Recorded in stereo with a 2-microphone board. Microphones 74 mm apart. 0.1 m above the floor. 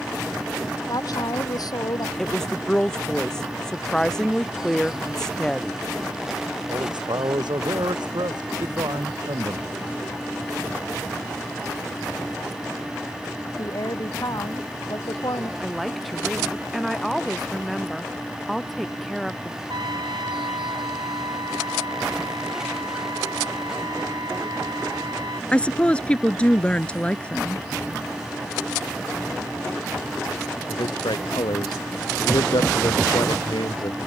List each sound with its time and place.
0.9 s a woman speaking: 60° left (ahead or behind)
2.2 s a woman speaking: 5° left (ahead or behind)
6.7 s a man speaking: 80° right
13.4 s a woman speaking: 50° left (ahead or behind)
15.6 s a woman speaking: centre (ahead or behind)
19.7 s a trumpet: 80° right
25.5 s a woman speaking: 15° left (ahead or behind)
30.7 s a man speaking: 85° left